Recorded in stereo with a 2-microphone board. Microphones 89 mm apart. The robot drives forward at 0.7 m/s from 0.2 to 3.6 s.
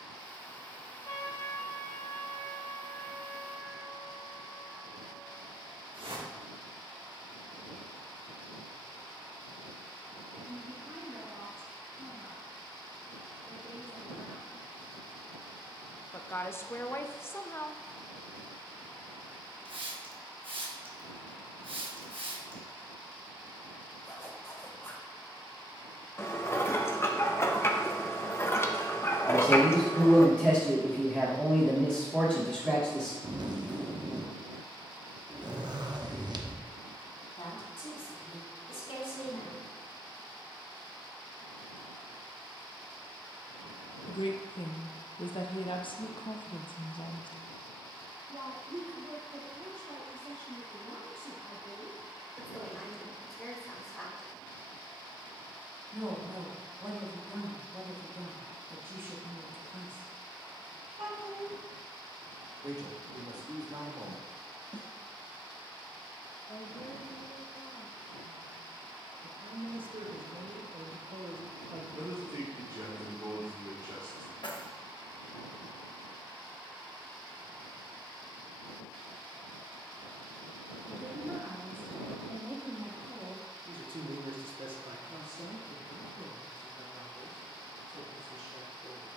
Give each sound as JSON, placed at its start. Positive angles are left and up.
{"t": 1.1, "sound": "a trumpet", "side_deg": 45, "distance_m": 0.9}
{"t": 5.9, "sound": "a whoosh", "side_deg": -75, "distance_m": 1.6}
{"t": 10.4, "sound": "a woman speaking", "side_deg": -85, "distance_m": 3.0}
{"t": 16.1, "sound": "a woman speaking", "side_deg": 30, "distance_m": 0.5}
{"t": 19.6, "sound": "a hiss", "side_deg": -75, "distance_m": 1.2}
{"t": 24.0, "sound": "a zipper", "side_deg": 25, "distance_m": 1.3}
{"t": 26.2, "sound": "dishes clattering", "side_deg": 30, "distance_m": 0.6}
{"t": 29.3, "sound": "a man speaking", "side_deg": -15, "distance_m": 1.4}
{"t": 33.2, "sound": "a zipper", "side_deg": -50, "distance_m": 0.6}
{"t": 37.4, "sound": "a woman speaking", "side_deg": 80, "distance_m": 3.0}
{"t": 44.1, "sound": "a woman speaking", "side_deg": 70, "distance_m": 0.7}
{"t": 48.3, "sound": "a woman speaking", "side_deg": -70, "distance_m": 2.0}
{"t": 52.4, "sound": "a woman speaking", "side_deg": 0, "distance_m": 2.5}
{"t": 55.9, "sound": "a woman speaking", "side_deg": -25, "distance_m": 1.4}
{"t": 61.0, "sound": "a child speaking", "side_deg": -70, "distance_m": 2.5}
{"t": 62.6, "sound": "a man speaking", "side_deg": -50, "distance_m": 1.2}
{"t": 64.7, "sound": "a snare drum", "side_deg": 65, "distance_m": 1.2}
{"t": 66.5, "sound": "a woman speaking", "side_deg": 55, "distance_m": 1.6}
{"t": 69.2, "sound": "a man speaking", "side_deg": -85, "distance_m": 0.8}
{"t": 72.0, "sound": "a man speaking", "side_deg": -55, "distance_m": 1.5}
{"t": 74.4, "sound": "keys jangling", "side_deg": 55, "distance_m": 0.8}
{"t": 80.9, "sound": "a woman speaking", "side_deg": -25, "distance_m": 1.0}
{"t": 83.7, "sound": "a man speaking", "side_deg": -75, "distance_m": 1.2}
{"t": 85.1, "sound": "a woman speaking", "side_deg": -65, "distance_m": 2.5}